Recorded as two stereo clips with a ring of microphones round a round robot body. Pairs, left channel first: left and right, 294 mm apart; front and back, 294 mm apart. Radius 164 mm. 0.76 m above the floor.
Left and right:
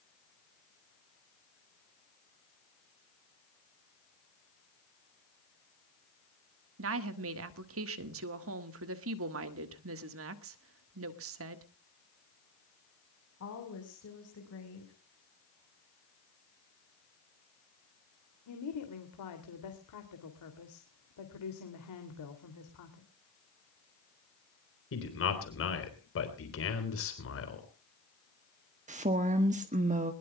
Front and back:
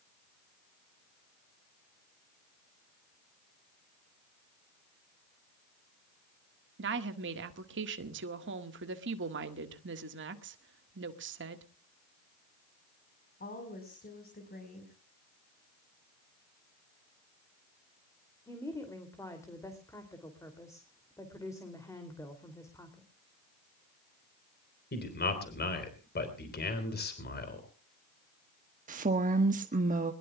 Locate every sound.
6.8 s a woman speaking: 130° right, 1.6 m
13.4 s a woman speaking: 55° left, 5 m
18.5 s a woman speaking: 80° left, 3 m
24.9 s a man speaking: 55° left, 3.5 m
28.9 s a woman speaking: 135° right, 1.2 m